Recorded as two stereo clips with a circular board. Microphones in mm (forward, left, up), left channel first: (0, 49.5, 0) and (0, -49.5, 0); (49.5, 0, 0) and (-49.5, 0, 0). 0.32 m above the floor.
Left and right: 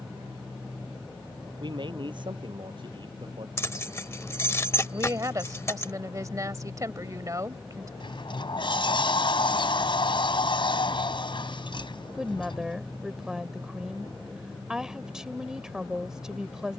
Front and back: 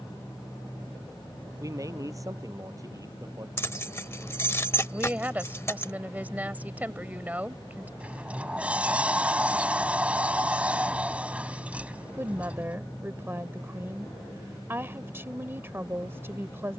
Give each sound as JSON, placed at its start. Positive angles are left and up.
{"t": 1.6, "sound": "a man speaking", "azimuth_deg": -125}
{"t": 3.6, "sound": "keys jangling", "azimuth_deg": 50}
{"t": 4.9, "sound": "a woman speaking", "azimuth_deg": -115}
{"t": 8.0, "sound": "a sliding door", "azimuth_deg": 105}
{"t": 12.2, "sound": "a woman speaking", "azimuth_deg": -165}